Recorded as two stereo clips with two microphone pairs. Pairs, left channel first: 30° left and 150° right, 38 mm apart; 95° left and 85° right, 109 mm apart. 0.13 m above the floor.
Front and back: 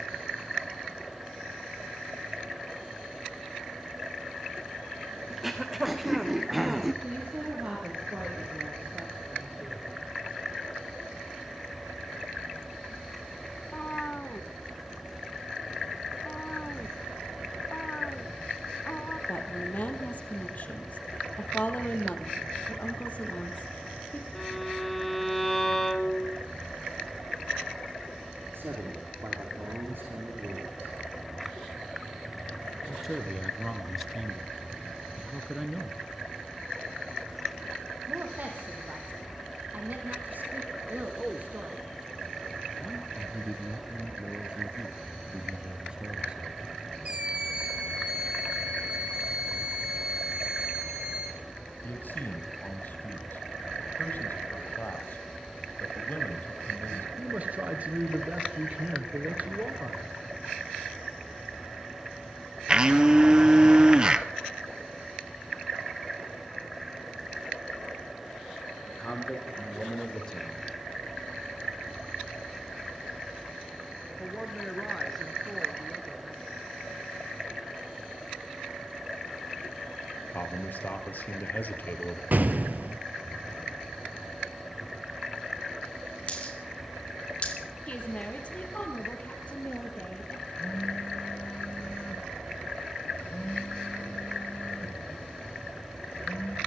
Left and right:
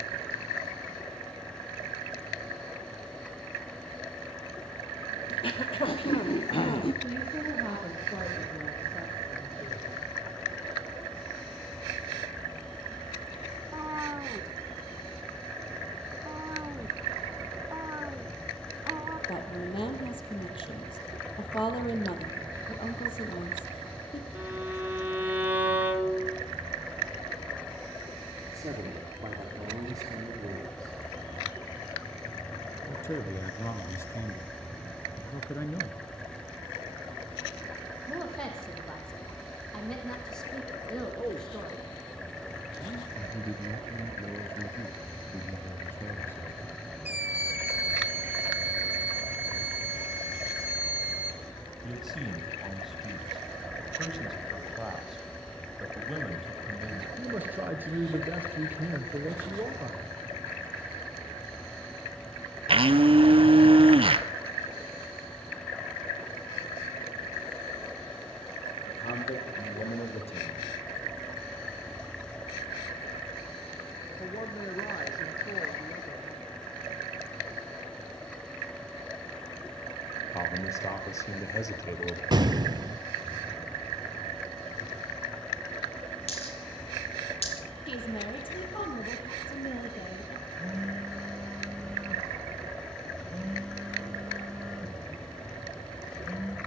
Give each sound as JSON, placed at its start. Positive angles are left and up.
{"t": 5.3, "sound": "throat clearing", "azimuth_deg": 125, "distance_m": 2.0}
{"t": 7.0, "sound": "a woman speaking", "azimuth_deg": 165, "distance_m": 5.5}
{"t": 13.6, "sound": "a cat meowing", "azimuth_deg": -20, "distance_m": 1.7}
{"t": 19.3, "sound": "a woman speaking", "azimuth_deg": 70, "distance_m": 3.5}
{"t": 24.4, "sound": "a violin", "azimuth_deg": -45, "distance_m": 1.6}
{"t": 28.5, "sound": "a man speaking", "azimuth_deg": -140, "distance_m": 5.5}
{"t": 32.9, "sound": "a man speaking", "azimuth_deg": 125, "distance_m": 1.3}
{"t": 38.1, "sound": "a woman speaking", "azimuth_deg": 175, "distance_m": 5.0}
{"t": 41.2, "sound": "a man speaking", "azimuth_deg": 115, "distance_m": 1.5}
{"t": 43.1, "sound": "a man speaking", "azimuth_deg": 155, "distance_m": 2.5}
{"t": 47.0, "sound": "a scream", "azimuth_deg": -150, "distance_m": 1.5}
{"t": 51.8, "sound": "a man speaking", "azimuth_deg": 0, "distance_m": 3.0}
{"t": 57.2, "sound": "a man speaking", "azimuth_deg": -150, "distance_m": 2.5}
{"t": 62.7, "sound": "a blender", "azimuth_deg": -85, "distance_m": 0.9}
{"t": 68.9, "sound": "a man speaking", "azimuth_deg": 95, "distance_m": 4.5}
{"t": 74.2, "sound": "a woman speaking", "azimuth_deg": 110, "distance_m": 1.4}
{"t": 80.3, "sound": "a man speaking", "azimuth_deg": 40, "distance_m": 2.5}
{"t": 82.3, "sound": "an explosion", "azimuth_deg": -120, "distance_m": 0.9}
{"t": 86.3, "sound": "a dropped coin", "azimuth_deg": 85, "distance_m": 6.0}
{"t": 87.9, "sound": "a woman speaking", "azimuth_deg": 75, "distance_m": 4.0}
{"t": 90.5, "sound": "a phone buzzing", "azimuth_deg": 10, "distance_m": 2.5}